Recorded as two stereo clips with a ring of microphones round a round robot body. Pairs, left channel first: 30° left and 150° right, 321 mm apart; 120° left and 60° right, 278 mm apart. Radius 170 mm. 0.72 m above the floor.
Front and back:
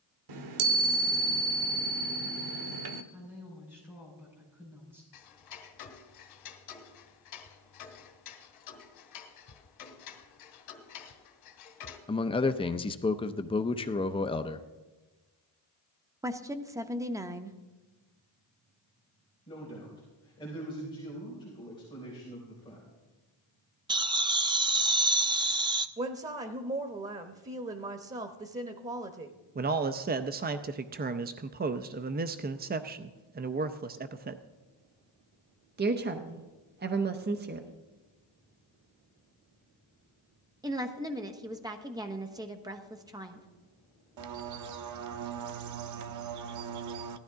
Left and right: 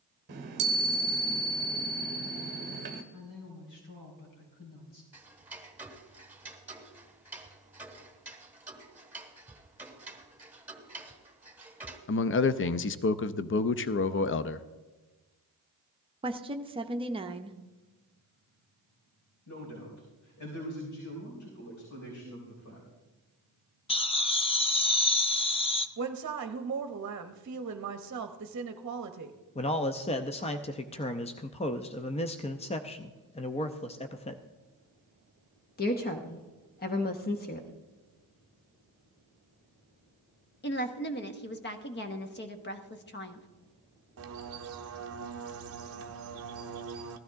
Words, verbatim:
I lay on my straw, but I could not sleep. Among other things, he spoke of the Bogucharovo elder. Question seventy-nine. No doubt. And there is a geological explanation of the fact. Whence I, who mortal am, feel in myself this inequality. When all is said, the scientific term is composed of a misconception and a worthless epithet. Dear Charlie, ever most sincerely. In less than a minute, he was back again in a state of breathless triumph.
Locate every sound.
0.3 s a chime: 120° right, 1.0 m
3.1 s a woman speaking: 125° left, 5 m
5.1 s ticking: 25° left, 2.5 m
12.1 s a man speaking: 100° left, 0.6 m
16.2 s a woman speaking: 85° right, 0.8 m
19.5 s a man speaking: 105° left, 4 m
23.9 s laughter: 155° left, 0.7 m
26.0 s a woman speaking: 90° right, 0.9 m
29.6 s a man speaking: 170° left, 0.5 m
35.8 s a woman speaking: 165° left, 0.8 m
40.6 s a woman speaking: 140° left, 1.1 m
44.2 s a bird: 110° right, 0.6 m